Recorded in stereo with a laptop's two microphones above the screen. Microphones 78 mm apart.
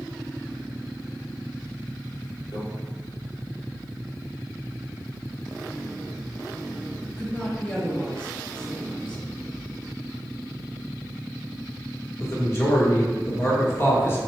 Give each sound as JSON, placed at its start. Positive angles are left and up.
{"t": 2.5, "sound": "a microwave", "side_deg": 60, "distance_m": 1.5}
{"t": 7.0, "sound": "a woman speaking", "side_deg": 10, "distance_m": 0.7}
{"t": 12.2, "sound": "a man speaking", "side_deg": 30, "distance_m": 1.1}